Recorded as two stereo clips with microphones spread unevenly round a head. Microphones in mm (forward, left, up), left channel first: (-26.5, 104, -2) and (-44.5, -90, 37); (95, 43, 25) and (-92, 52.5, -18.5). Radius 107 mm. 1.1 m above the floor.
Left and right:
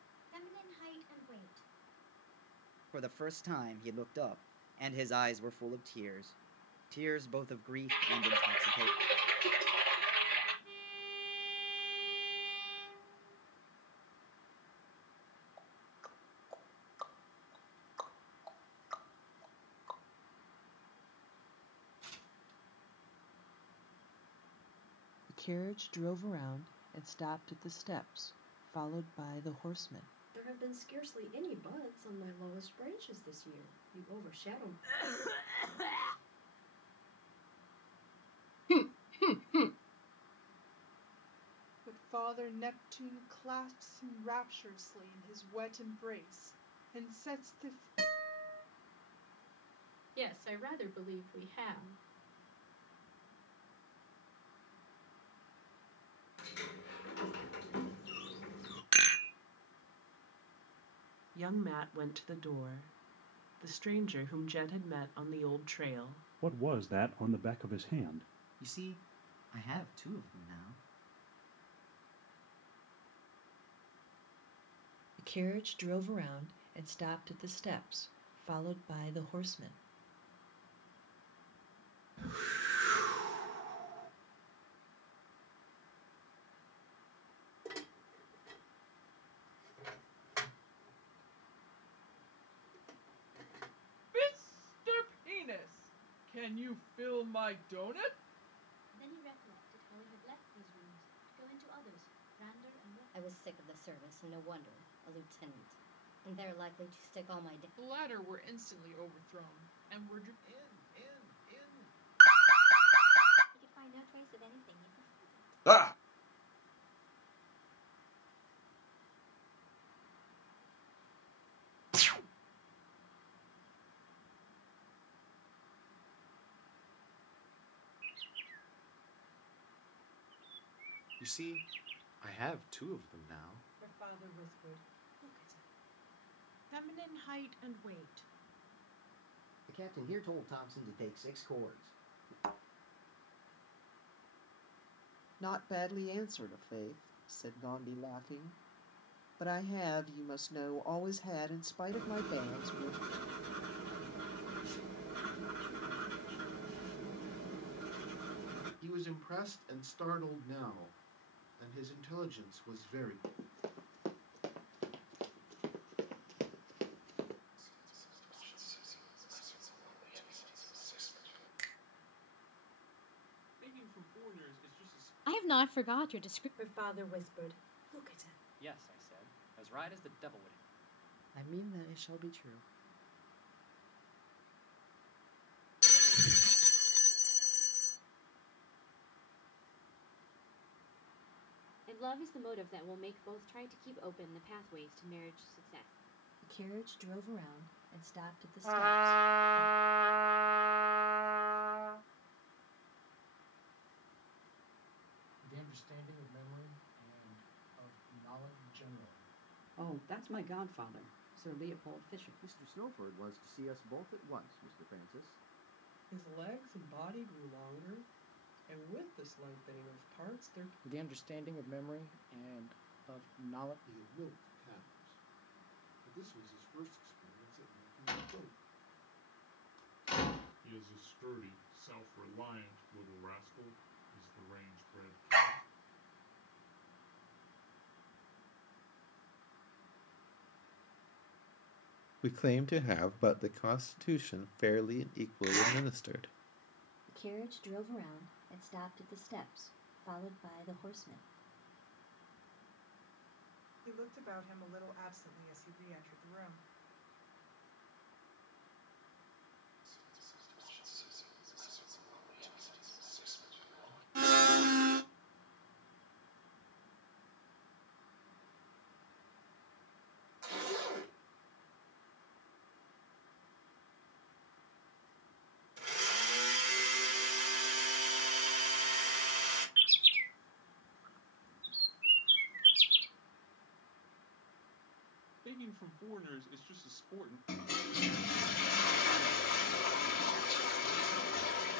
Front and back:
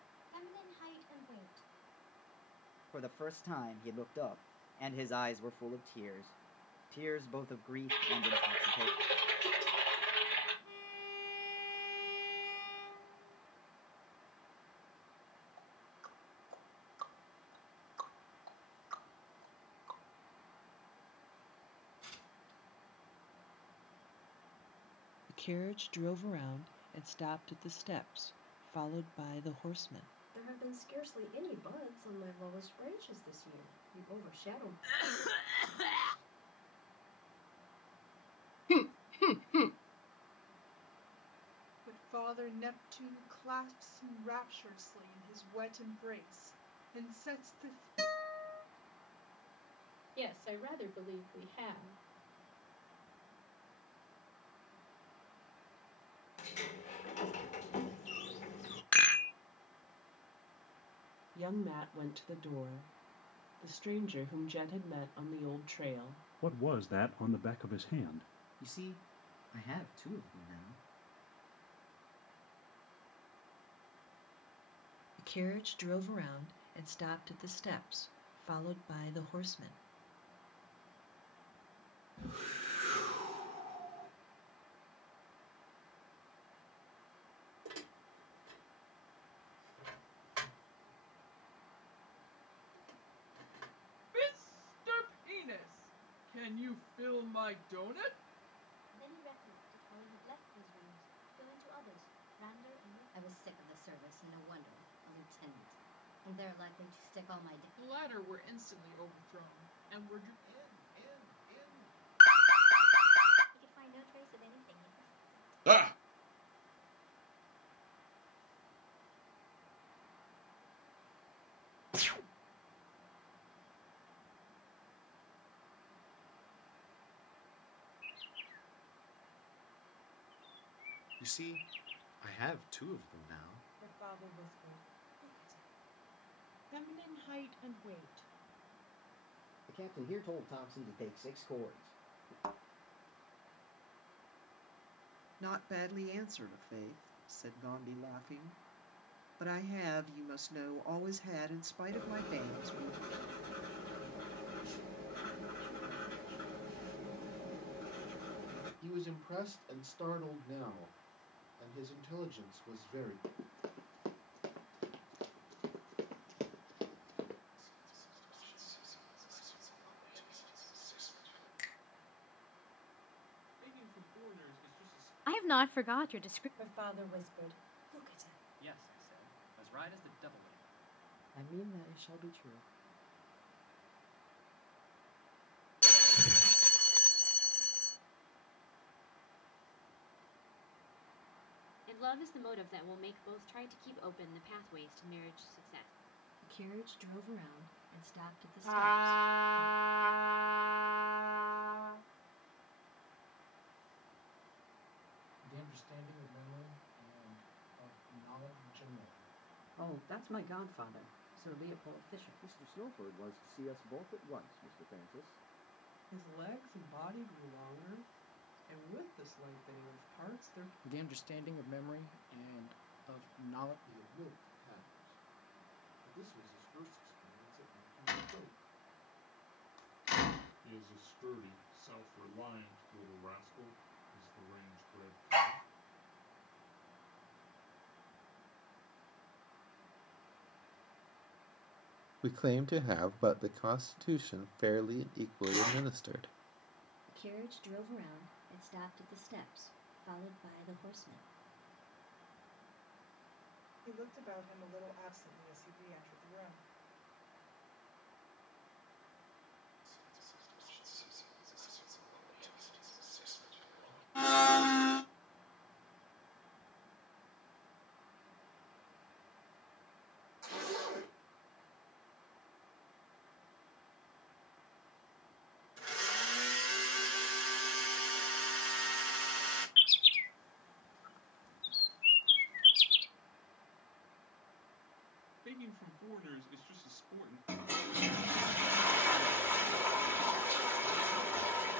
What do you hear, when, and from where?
0.3 s a woman speaking: 125° right, 5.5 m
2.9 s a man speaking: 95° right, 0.6 m
7.9 s typing on a keyboard: 135° right, 5.5 m
10.7 s a violin: 140° right, 6 m
15.6 s ticking: straight behind, 2 m
22.0 s tearing paper: 155° right, 4.5 m
25.3 s a woman speaking: 50° left, 0.5 m
30.3 s a woman speaking: 135° right, 4.5 m
34.8 s a cough: 10° left, 0.7 m
38.7 s laughter: 55° left, 0.7 m
41.9 s a woman speaking: 170° right, 2.5 m
48.0 s a guitar: 135° right, 5 m
50.2 s a woman speaking: 120° right, 4 m
56.4 s a sliding door: 35° left, 0.7 m
58.9 s a rattle: 70° right, 0.8 m
61.4 s a woman speaking: 115° right, 1.3 m
66.4 s a man speaking: 40° right, 0.5 m
68.6 s a man speaking: 75° right, 1.5 m
75.2 s a woman speaking: 40° right, 1.1 m
82.2 s a whoosh: 125° right, 1.7 m
87.7 s dishes clattering: 170° right, 3 m
94.1 s a shout: 150° right, 1.5 m
98.9 s a woman speaking: 135° right, 4.5 m
103.1 s a woman speaking: 155° right, 2 m
107.8 s a woman speaking: 145° right, 1.3 m
110.4 s a man speaking: 135° right, 5 m
112.2 s an alarm: 55° right, 0.5 m
113.5 s a woman speaking: 165° right, 3 m
115.7 s a shout: 150° left, 0.5 m
121.9 s a gunshot: 100° right, 0.7 m
128.0 s a bird: 65° right, 1.0 m
131.2 s a man speaking: straight ahead, 1.0 m
133.8 s a woman speaking: 135° right, 3.5 m
136.7 s a woman speaking: 120° right, 1.3 m
139.7 s a man speaking: 90° right, 1.6 m
142.4 s a thud: 105° right, 1.5 m
145.4 s a woman speaking: 150° left, 1.2 m
151.9 s writing: 130° right, 5 m
158.8 s a man speaking: 110° right, 3 m
163.2 s running footsteps: 150° right, 4 m; by 167.4 s 80° right, 1.3 m
167.6 s whispering: 145° right, 1.5 m
171.6 s a finger snap: 60° right, 0.7 m
173.6 s a man speaking: 140° right, 4 m
175.3 s a woman speaking: 90° left, 0.5 m
176.6 s a woman speaking: 175° right, 3 m
178.6 s a man speaking: 175° left, 2 m
181.3 s a man speaking: 115° right, 1.0 m
185.8 s a bell: 85° left, 0.7 m
191.9 s a woman speaking: straight ahead, 0.9 m
196.4 s a woman speaking: 170° right, 1.4 m
198.6 s a trumpet: 165° right, 2 m
205.4 s a man speaking: 120° right, 5.5 m
209.8 s a man speaking: 150° right, 2.5 m
212.4 s a man speaking: 85° right, 0.8 m
216.1 s a woman speaking: 140° right, 4 m
220.8 s a man speaking: 5° right, 0.7 m
223.8 s a man speaking: 135° right, 4 m
228.1 s a door slam: 15° left, 1.1 m
230.6 s a man speaking: 110° right, 4 m
235.3 s a dog barking: 120° right, 4.5 m
242.2 s a man speaking: 120° left, 0.5 m
245.4 s a zipper: 110° right, 1.9 m
247.1 s a woman speaking: 160° left, 1.7 m
253.8 s a woman speaking: 120° right, 5 m
259.9 s whispering: 165° right, 3 m
264.1 s a blender: 75° right, 0.9 m
270.4 s a zipper: 130° right, 4.5 m
275.8 s a blender: 150° right, 5.5 m
279.8 s a bird: 10° right, 0.6 m
285.4 s a man speaking: 165° right, 2.5 m
287.5 s a toilet flushing: 85° left, 1.0 m